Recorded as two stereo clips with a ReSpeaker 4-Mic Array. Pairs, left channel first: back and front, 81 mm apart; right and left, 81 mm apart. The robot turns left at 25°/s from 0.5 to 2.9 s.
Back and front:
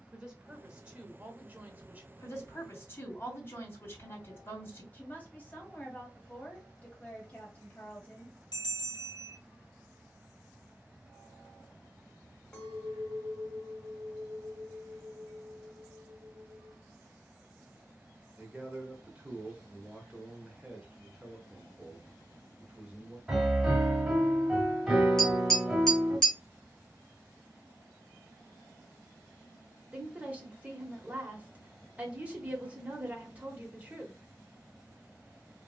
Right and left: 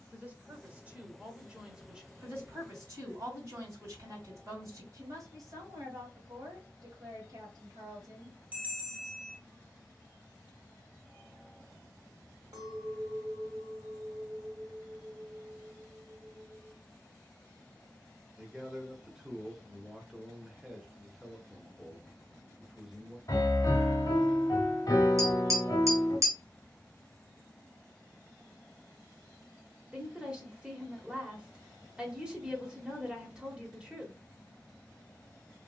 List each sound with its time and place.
0.1 s a woman speaking: 60° left, 1.1 m; by 2.1 s 20° left, 1.1 m
2.2 s a woman speaking: 145° left, 2 m; by 4.8 s 125° left, 2 m
4.9 s a woman speaking: 115° left, 1.6 m
8.5 s a bell: 160° left, 0.9 m
12.5 s a clink: 105° left, 1.4 m
18.4 s a man speaking: 15° left, 0.8 m
23.3 s a piano: 80° right, 1.0 m
25.2 s tapping: 100° left, 1.0 m
29.9 s a woman speaking: 35° left, 0.9 m